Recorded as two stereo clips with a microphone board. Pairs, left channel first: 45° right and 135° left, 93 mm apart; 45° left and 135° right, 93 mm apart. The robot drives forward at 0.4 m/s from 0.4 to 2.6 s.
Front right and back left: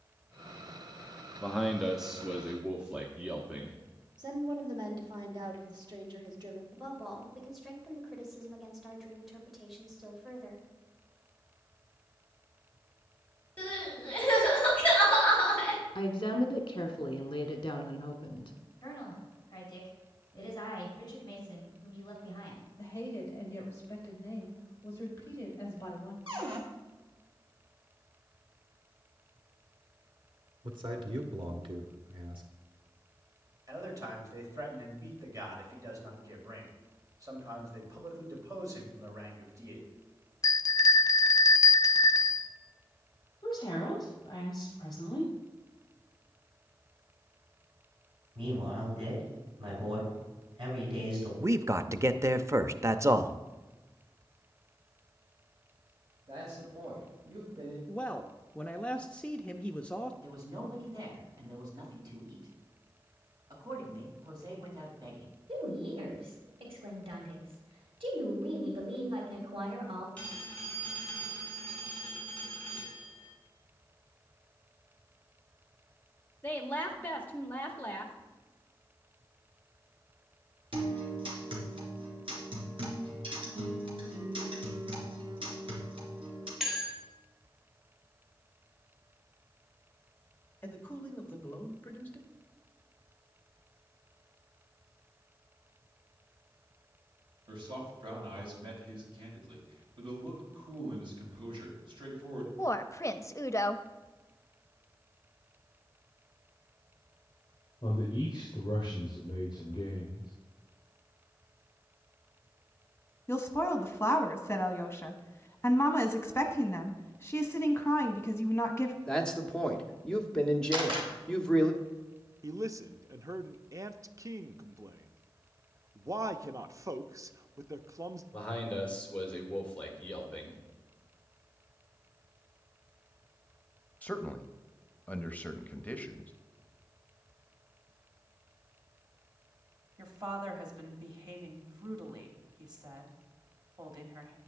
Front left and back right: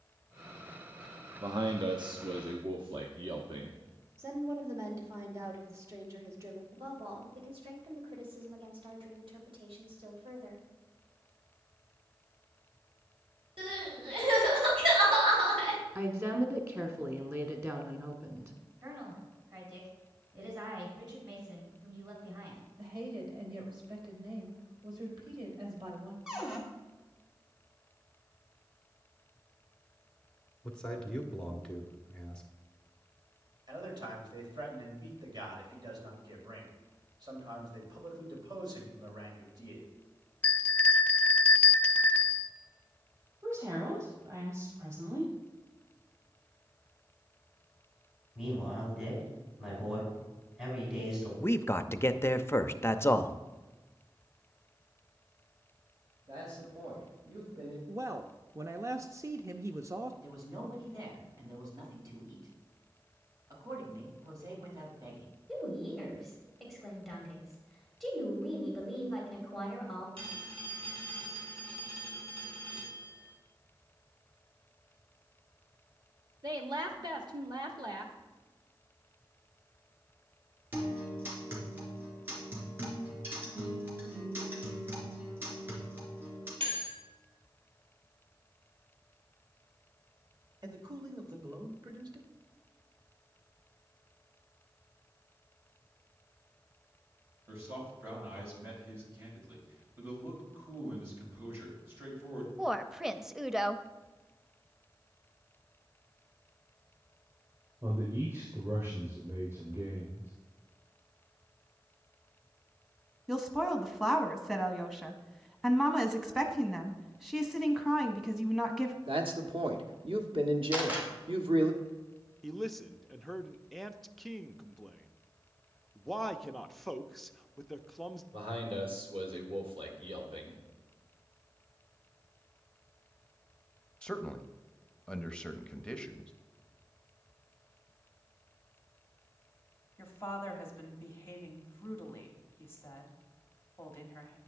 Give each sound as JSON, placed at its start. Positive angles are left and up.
{"t": 1.4, "sound": "a man speaking", "azimuth_deg": -125, "distance_m": 0.7}
{"t": 4.2, "sound": "a woman speaking", "azimuth_deg": 170, "distance_m": 2.5}
{"t": 6.7, "sound": "a woman speaking", "azimuth_deg": -135, "distance_m": 3.0}
{"t": 13.6, "sound": "crying", "azimuth_deg": -120, "distance_m": 4.0}
{"t": 15.9, "sound": "a woman speaking", "azimuth_deg": -75, "distance_m": 1.4}
{"t": 18.8, "sound": "a woman speaking", "azimuth_deg": -90, "distance_m": 3.5}
{"t": 22.8, "sound": "a woman speaking", "azimuth_deg": -105, "distance_m": 3.5}
{"t": 26.3, "sound": "a cupboard door", "azimuth_deg": 145, "distance_m": 1.8}
{"t": 30.6, "sound": "a man speaking", "azimuth_deg": 125, "distance_m": 1.8}
{"t": 33.7, "sound": "a man speaking", "azimuth_deg": -175, "distance_m": 3.5}
{"t": 40.4, "sound": "a bell", "azimuth_deg": -20, "distance_m": 0.6}
{"t": 43.4, "sound": "a woman speaking", "azimuth_deg": -80, "distance_m": 5.0}
{"t": 48.4, "sound": "a man speaking", "azimuth_deg": 150, "distance_m": 5.0}
{"t": 51.4, "sound": "a man speaking", "azimuth_deg": 95, "distance_m": 0.5}
{"t": 56.3, "sound": "a man speaking", "azimuth_deg": 180, "distance_m": 3.0}
{"t": 57.9, "sound": "a man speaking", "azimuth_deg": -110, "distance_m": 0.5}
{"t": 60.2, "sound": "a man speaking", "azimuth_deg": 175, "distance_m": 5.0}
{"t": 65.5, "sound": "a woman speaking", "azimuth_deg": 135, "distance_m": 3.0}
{"t": 70.2, "sound": "a phone ringing", "azimuth_deg": -120, "distance_m": 3.5}
{"t": 76.4, "sound": "a woman speaking", "azimuth_deg": -110, "distance_m": 1.5}
{"t": 80.7, "sound": "a guitar", "azimuth_deg": 160, "distance_m": 3.5}
{"t": 86.6, "sound": "a bell", "azimuth_deg": -140, "distance_m": 1.8}
{"t": 90.6, "sound": "a man speaking", "azimuth_deg": -110, "distance_m": 1.6}
{"t": 97.5, "sound": "a man speaking", "azimuth_deg": 160, "distance_m": 4.5}
{"t": 102.6, "sound": "a woman speaking", "azimuth_deg": -50, "distance_m": 0.6}
{"t": 107.8, "sound": "a man speaking", "azimuth_deg": -75, "distance_m": 3.0}
{"t": 113.3, "sound": "a woman speaking", "azimuth_deg": -50, "distance_m": 1.0}
{"t": 119.1, "sound": "a man speaking", "azimuth_deg": -125, "distance_m": 1.3}
{"t": 120.7, "sound": "a camera shutter", "azimuth_deg": 155, "distance_m": 2.0}
{"t": 122.4, "sound": "a man speaking", "azimuth_deg": 130, "distance_m": 0.5}
{"t": 128.3, "sound": "a man speaking", "azimuth_deg": -120, "distance_m": 2.0}
{"t": 134.0, "sound": "a man speaking", "azimuth_deg": -10, "distance_m": 0.6}
{"t": 140.0, "sound": "a woman speaking", "azimuth_deg": 105, "distance_m": 1.8}